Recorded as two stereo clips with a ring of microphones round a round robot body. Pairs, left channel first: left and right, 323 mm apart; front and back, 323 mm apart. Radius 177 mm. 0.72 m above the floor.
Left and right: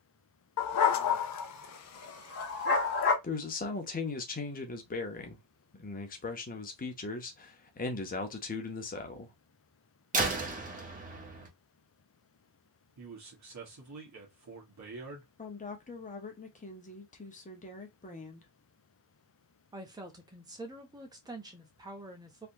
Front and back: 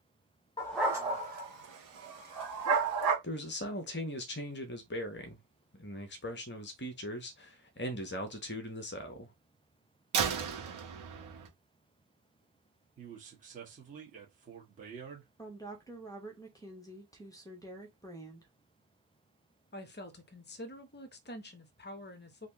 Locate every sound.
0.6 s a dog barking: 75° left, 0.5 m; by 3.1 s 140° left, 1.4 m
3.2 s a man speaking: 40° left, 0.7 m
10.1 s a door slam: 155° right, 1.3 m
13.0 s a man speaking: 115° right, 1.4 m
15.4 s a woman speaking: 65° left, 0.9 m
19.7 s a woman speaking: 20° right, 0.7 m